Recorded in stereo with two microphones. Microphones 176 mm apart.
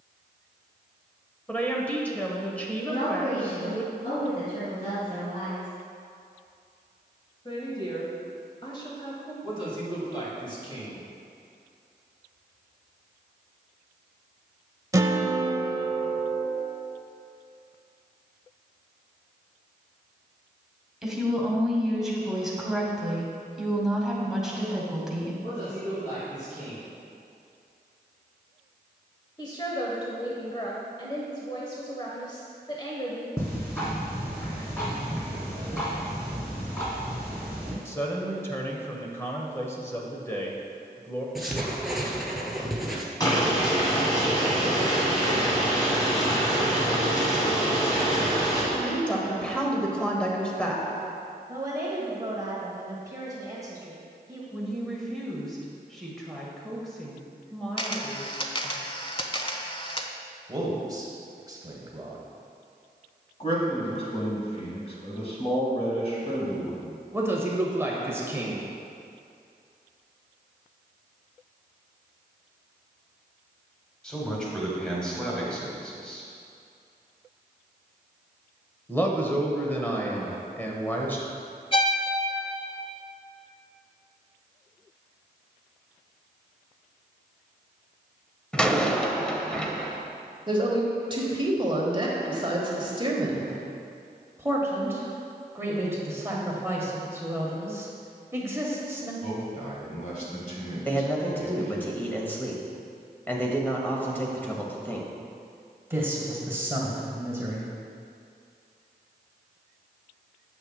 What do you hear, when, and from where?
1.5 s a woman speaking: 10° left (ahead or behind), 0.9 m
2.8 s a woman speaking: 70° left (ahead or behind), 3 m
7.5 s a woman speaking: 30° left (ahead or behind), 1.2 m
9.4 s a man speaking: 30° left (ahead or behind), 2 m
14.9 s a guitar: 20° right (ahead or behind), 0.6 m
21.0 s a woman speaking: 5° right (ahead or behind), 1.4 m
25.4 s a man speaking: 45° left (ahead or behind), 2.5 m
29.4 s a woman speaking: 25° left (ahead or behind), 0.9 m
33.4 s ticking: 15° left (ahead or behind), 2.5 m
37.9 s a man speaking: 15° left (ahead or behind), 0.9 m
41.4 s writing: centre (ahead or behind), 1.2 m
43.2 s boiling: 25° left (ahead or behind), 2.5 m
48.7 s a woman speaking: 5° left (ahead or behind), 1.0 m
51.5 s a woman speaking: 20° right (ahead or behind), 1.7 m
54.5 s a woman speaking: centre (ahead or behind), 1.3 m
57.8 s a camera shutter: 30° left (ahead or behind), 0.6 m
60.5 s a man speaking: 25° right (ahead or behind), 1.3 m
63.4 s a man speaking: 35° left (ahead or behind), 1.7 m
67.1 s a man speaking: 15° right (ahead or behind), 1.0 m
74.0 s a man speaking: 5° left (ahead or behind), 1.7 m
78.9 s a man speaking: 10° left (ahead or behind), 0.9 m
81.7 s a violin: 30° left (ahead or behind), 1.1 m
88.5 s a door slam: 5° left (ahead or behind), 0.6 m
90.5 s a woman speaking: 30° right (ahead or behind), 1.1 m
94.4 s a man speaking: 15° right (ahead or behind), 1.3 m
99.2 s a man speaking: 50° left (ahead or behind), 2 m
100.8 s a man speaking: 10° left (ahead or behind), 1.1 m
105.9 s a man speaking: 15° right (ahead or behind), 1.6 m